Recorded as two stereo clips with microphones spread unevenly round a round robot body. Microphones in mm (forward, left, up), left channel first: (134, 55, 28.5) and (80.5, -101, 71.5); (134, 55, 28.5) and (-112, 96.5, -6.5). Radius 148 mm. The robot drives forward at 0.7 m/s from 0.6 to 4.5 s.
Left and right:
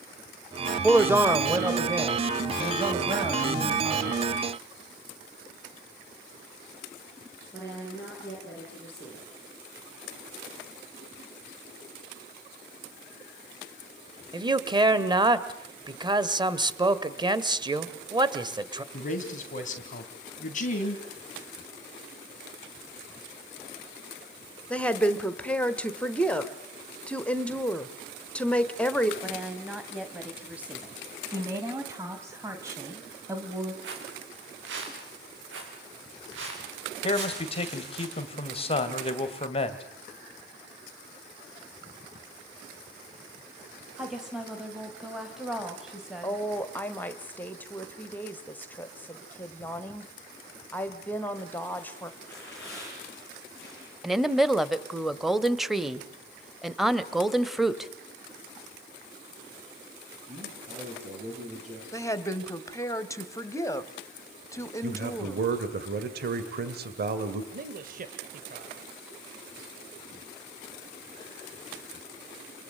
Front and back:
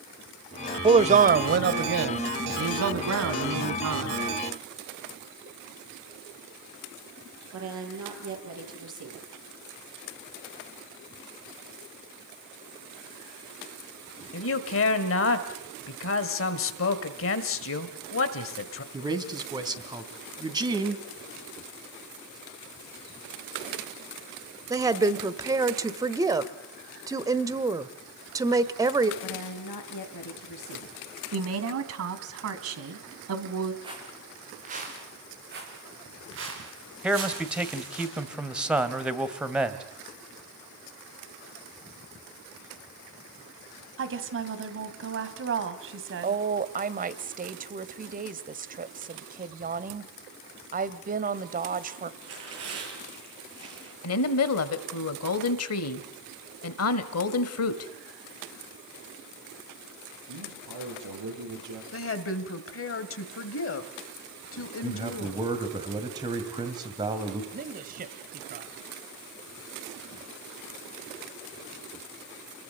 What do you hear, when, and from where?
0.8 s a man speaking: 150° left, 1.0 m; by 4.2 s 175° left, 3 m
7.5 s a woman speaking: 150° left, 8 m
14.3 s a man speaking: 40° right, 1.9 m
18.9 s a man speaking: 100° left, 3 m
24.7 s a woman speaking: 120° left, 1.4 m
29.2 s a woman speaking: 20° right, 2 m
31.3 s a woman speaking: 170° left, 2.5 m
33.8 s footsteps: 115° right, 5 m; by 38.0 s 145° right, 8.5 m
37.0 s a man speaking: 90° left, 2 m
44.0 s a woman speaking: 155° left, 2.5 m
46.2 s a woman speaking: 135° left, 1.4 m
52.2 s tearing paper: 150° left, 9 m
54.0 s a woman speaking: 10° right, 1.6 m
60.3 s a man speaking: 175° right, 7.5 m
61.9 s a woman speaking: 15° left, 2.5 m
64.8 s a man speaking: 125° right, 2.0 m
67.5 s a man speaking: 150° right, 1.4 m